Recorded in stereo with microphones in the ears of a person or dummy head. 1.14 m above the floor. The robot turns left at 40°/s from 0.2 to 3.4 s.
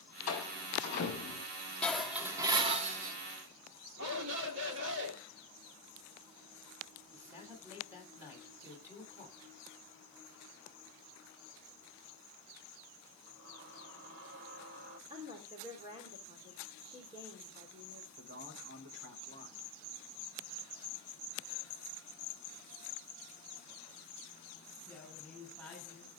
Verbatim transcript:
Unlike the Riveranda cottage, she gained by being the dog on the trap line. Yeah, when you find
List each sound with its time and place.
0.3 s a door slam: 80° left, 9.5 m; by 1.4 s 35° left (ahead or behind), 9.5 m
1.8 s dishes clattering: 5° left, 1.7 m; by 3.2 s 50° right, 1.7 m
4.0 s a shout: 65° right (ahead or behind), 3 m
7.1 s a man speaking: 15° right (ahead or behind), 8.5 m
13.3 s a squeak: 65° right (ahead or behind), 1.7 m
15.1 s a woman speaking: 30° right (ahead or behind), 3 m
18.2 s a man speaking: 55° right (ahead or behind), 4 m
24.9 s a woman speaking: centre (ahead or behind), 9.5 m